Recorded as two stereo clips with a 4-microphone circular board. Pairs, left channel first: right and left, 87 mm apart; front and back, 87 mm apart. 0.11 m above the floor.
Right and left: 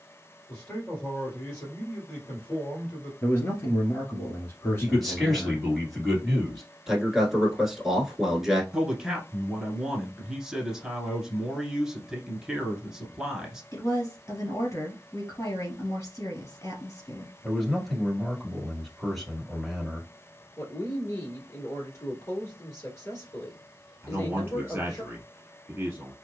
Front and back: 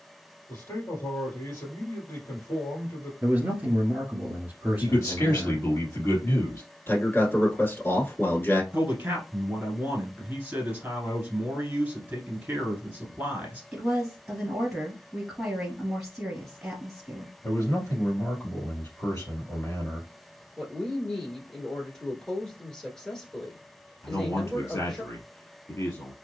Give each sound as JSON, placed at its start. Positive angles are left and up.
{"t": 0.5, "sound": "a man speaking", "azimuth_deg": -35, "distance_m": 1.8}
{"t": 3.2, "sound": "a man speaking", "azimuth_deg": -125, "distance_m": 1.3}
{"t": 4.8, "sound": "a man speaking", "azimuth_deg": -5, "distance_m": 1.8}
{"t": 6.9, "sound": "a man speaking", "azimuth_deg": 10, "distance_m": 1.3}
{"t": 8.7, "sound": "a man speaking", "azimuth_deg": 160, "distance_m": 1.1}
{"t": 13.7, "sound": "a woman speaking", "azimuth_deg": -95, "distance_m": 1.7}
{"t": 17.4, "sound": "a man speaking", "azimuth_deg": 0, "distance_m": 1.7}
{"t": 20.6, "sound": "a woman speaking", "azimuth_deg": -75, "distance_m": 1.4}
{"t": 24.0, "sound": "a man speaking", "azimuth_deg": 35, "distance_m": 2.0}